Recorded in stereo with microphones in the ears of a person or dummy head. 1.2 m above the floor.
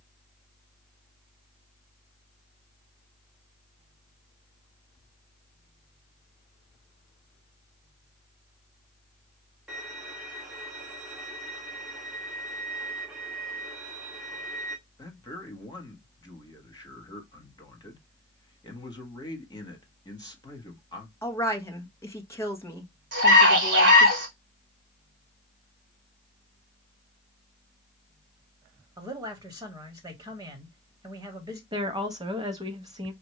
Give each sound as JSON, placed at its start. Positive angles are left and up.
{"t": 9.7, "sound": "a violin", "side_deg": -10, "distance_m": 1.4}
{"t": 15.0, "sound": "a man speaking", "side_deg": 15, "distance_m": 1.6}
{"t": 21.2, "sound": "a woman speaking", "side_deg": 10, "distance_m": 1.2}
{"t": 23.1, "sound": "a scream", "side_deg": -60, "distance_m": 1.0}
{"t": 29.0, "sound": "a man speaking", "side_deg": -15, "distance_m": 1.5}
{"t": 31.7, "sound": "a woman speaking", "side_deg": -20, "distance_m": 1.0}